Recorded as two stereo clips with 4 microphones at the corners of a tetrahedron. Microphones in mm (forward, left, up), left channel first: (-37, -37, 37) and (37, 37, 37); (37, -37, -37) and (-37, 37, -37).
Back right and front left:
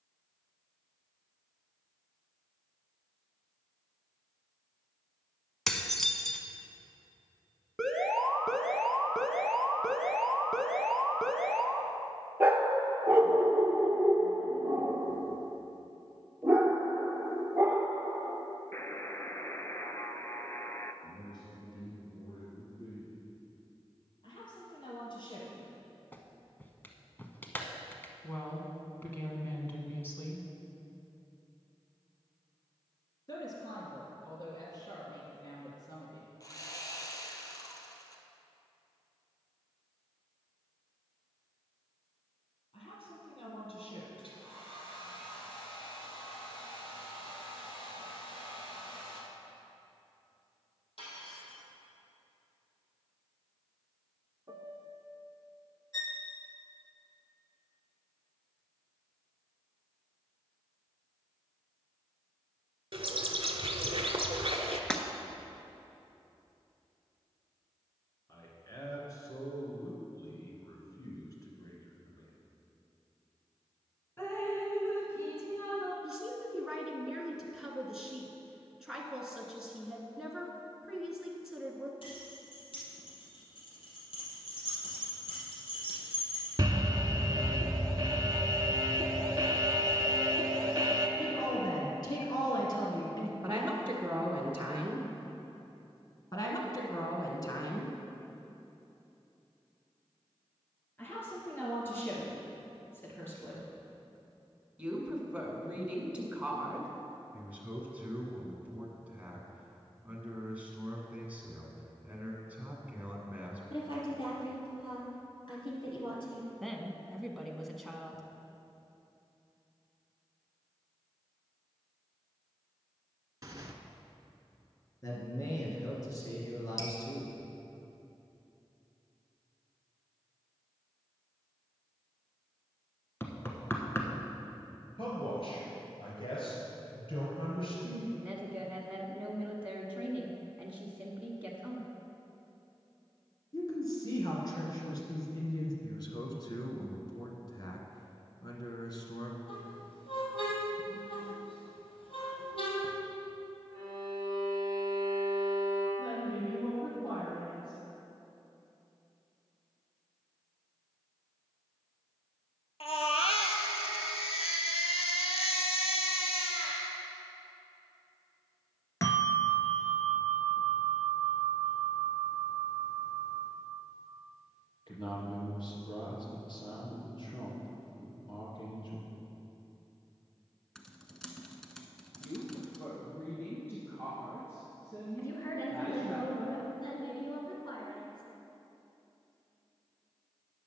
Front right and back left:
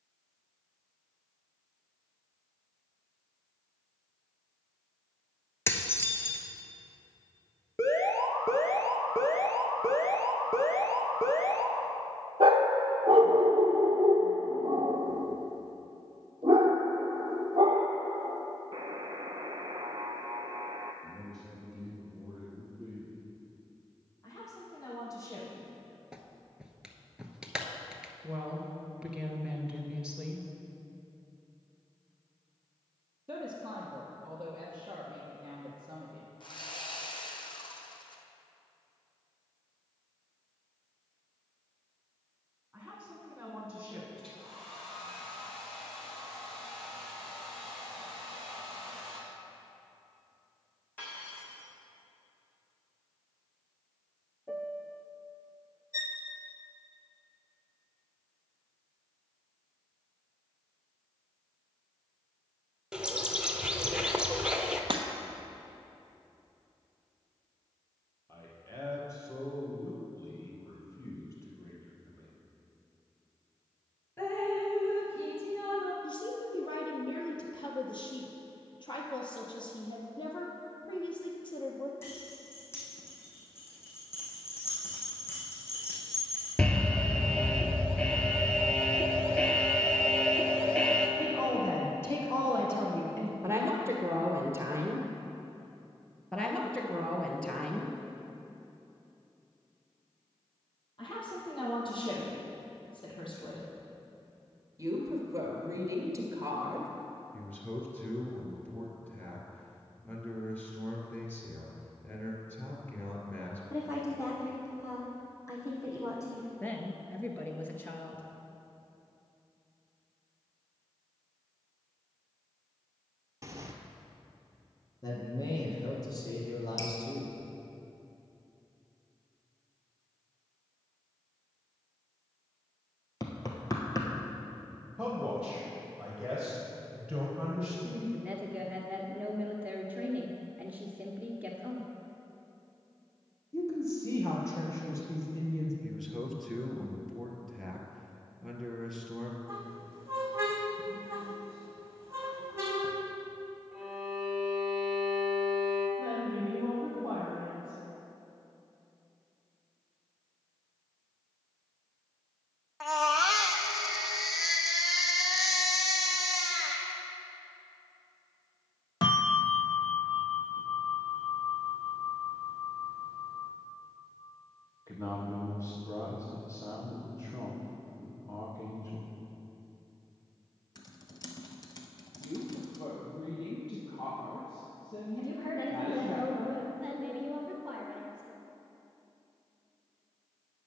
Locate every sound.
5.7 s dishes clattering: 50° right, 0.9 m
7.8 s an alarm: 50° right, 0.8 m
12.4 s a dog barking: 115° left, 1.0 m
18.7 s a buzzer: 165° left, 0.5 m
21.0 s a man speaking: 135° right, 2.5 m
24.2 s a woman speaking: 100° right, 3.5 m
26.1 s a clap: 155° right, 0.9 m
28.2 s a woman speaking: 155° right, 1.6 m
33.3 s a woman speaking: 160° right, 1.8 m
36.4 s sawing: 80° right, 1.1 m
42.7 s a woman speaking: 145° right, 3.5 m
44.2 s a hair dryer: 130° right, 2.5 m
51.0 s cutlery clinking: 120° right, 3 m
54.5 s a piano: 40° left, 0.5 m
55.9 s a violin: straight behind, 1.1 m
62.9 s a bird: 55° left, 0.9 m
64.9 s breaking glass: 145° left, 0.9 m
68.3 s a man speaking: 95° right, 2.5 m
74.2 s dripping: 90° right, 1.7 m
76.0 s a woman speaking: 40° right, 1.8 m
82.0 s keys jangling: 110° right, 3.5 m
86.6 s an alarm: 25° left, 0.9 m
91.2 s a woman speaking: 105° right, 2 m
93.4 s a woman speaking: 95° left, 1.3 m
96.3 s a woman speaking: 120° right, 1.5 m
101.0 s a woman speaking: 70° right, 3 m
104.8 s a woman speaking: 115° left, 1.7 m
107.3 s a man speaking: 5° right, 1.8 m
113.7 s a woman speaking: 105° right, 3 m
116.6 s a woman speaking: 45° right, 1.1 m
123.4 s tearing paper: 90° left, 0.9 m
125.0 s a man speaking: 85° right, 2.5 m
126.8 s dripping: 90° right, 1.5 m
133.2 s knocking: 75° right, 1.2 m
135.0 s a man speaking: 145° right, 3 m
138.1 s a woman speaking: 85° left, 1.3 m
143.5 s a woman speaking: 100° right, 2.5 m
145.8 s a man speaking: 135° right, 1.4 m
149.5 s a squeak: 160° right, 2.5 m
153.7 s a violin: 145° right, 2 m
156.0 s a woman speaking: 100° right, 2.5 m
162.8 s a baby crying: 135° right, 1.1 m
169.0 s a bell: 80° right, 1.5 m
174.9 s a man speaking: 105° right, 3 m
180.8 s typing on a keyboard: 50° right, 0.8 m
182.2 s a woman speaking: 70° right, 1.8 m
185.2 s a woman speaking: 85° right, 2.5 m
186.8 s a woman speaking: 150° right, 2 m